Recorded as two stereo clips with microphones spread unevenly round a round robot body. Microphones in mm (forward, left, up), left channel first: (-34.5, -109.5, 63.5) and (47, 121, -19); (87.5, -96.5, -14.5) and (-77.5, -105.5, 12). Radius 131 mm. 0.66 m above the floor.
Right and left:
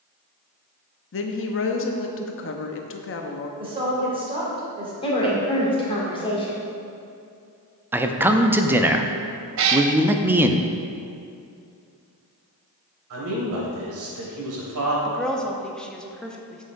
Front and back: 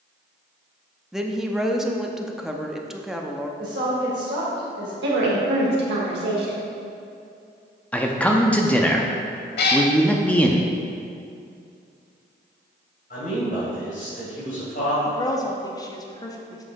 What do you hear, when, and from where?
1.1 s a woman speaking: 80° right, 0.8 m
3.6 s a woman speaking: 130° left, 2.5 m
5.0 s a woman speaking: 175° left, 2 m
7.9 s a man speaking: 55° left, 0.5 m
9.6 s a cat meowing: 25° left, 0.6 m
13.1 s a man speaking: 55° left, 2.5 m
15.1 s a woman speaking: 10° left, 0.8 m